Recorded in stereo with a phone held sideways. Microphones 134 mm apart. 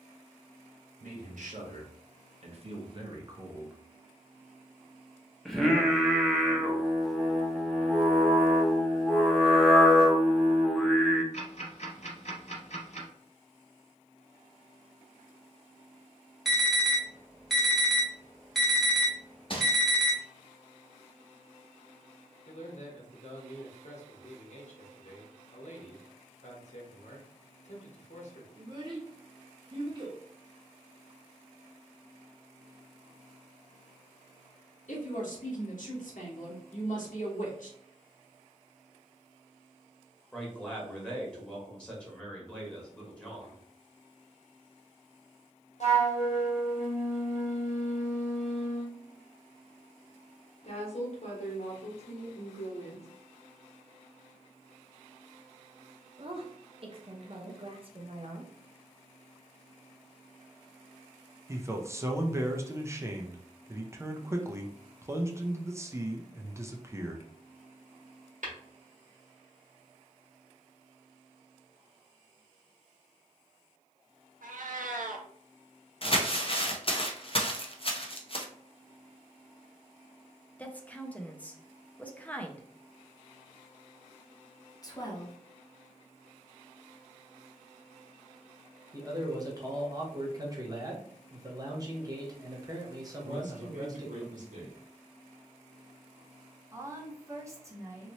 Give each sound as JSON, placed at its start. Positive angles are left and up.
{"t": 1.0, "sound": "a man speaking", "side_deg": -75, "distance_m": 1.6}
{"t": 5.5, "sound": "singing", "side_deg": 0, "distance_m": 0.6}
{"t": 11.3, "sound": "ticking", "side_deg": 60, "distance_m": 1.3}
{"t": 16.4, "sound": "an alarm", "side_deg": 0, "distance_m": 1.7}
{"t": 19.5, "sound": "crumpling", "side_deg": 40, "distance_m": 0.8}
{"t": 22.5, "sound": "a man speaking", "side_deg": 60, "distance_m": 1.1}
{"t": 28.6, "sound": "a child speaking", "side_deg": -40, "distance_m": 0.7}
{"t": 34.9, "sound": "a woman speaking", "side_deg": 75, "distance_m": 1.5}
{"t": 40.3, "sound": "a man speaking", "side_deg": 5, "distance_m": 1.2}
{"t": 45.8, "sound": "a flute", "side_deg": 60, "distance_m": 1.0}
{"t": 50.6, "sound": "a woman speaking", "side_deg": 55, "distance_m": 1.4}
{"t": 56.2, "sound": "a woman speaking", "side_deg": -45, "distance_m": 0.7}
{"t": 61.5, "sound": "a man speaking", "side_deg": -20, "distance_m": 0.5}
{"t": 68.4, "sound": "tapping", "side_deg": -80, "distance_m": 1.3}
{"t": 74.4, "sound": "a cat meowing", "side_deg": -85, "distance_m": 0.5}
{"t": 76.0, "sound": "crumpling", "side_deg": 45, "distance_m": 0.6}
{"t": 80.6, "sound": "a woman speaking", "side_deg": 10, "distance_m": 0.6}
{"t": 84.8, "sound": "a woman speaking", "side_deg": 30, "distance_m": 0.9}
{"t": 88.9, "sound": "a man speaking", "side_deg": -30, "distance_m": 1.0}
{"t": 93.2, "sound": "a man speaking", "side_deg": -75, "distance_m": 1.5}
{"t": 96.7, "sound": "a woman speaking", "side_deg": -20, "distance_m": 1.0}